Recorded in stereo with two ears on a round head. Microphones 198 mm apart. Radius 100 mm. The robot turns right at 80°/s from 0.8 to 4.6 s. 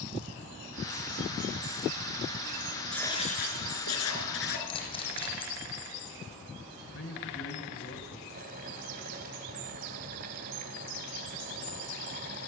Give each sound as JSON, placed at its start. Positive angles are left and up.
{"t": 2.9, "sound": "writing", "azimuth_deg": 5, "distance_m": 5.0}
{"t": 4.7, "sound": "a camera shutter", "side_deg": 25, "distance_m": 8.5}
{"t": 6.9, "sound": "a man speaking", "side_deg": 55, "distance_m": 4.0}
{"t": 8.3, "sound": "boiling", "side_deg": -40, "distance_m": 3.0}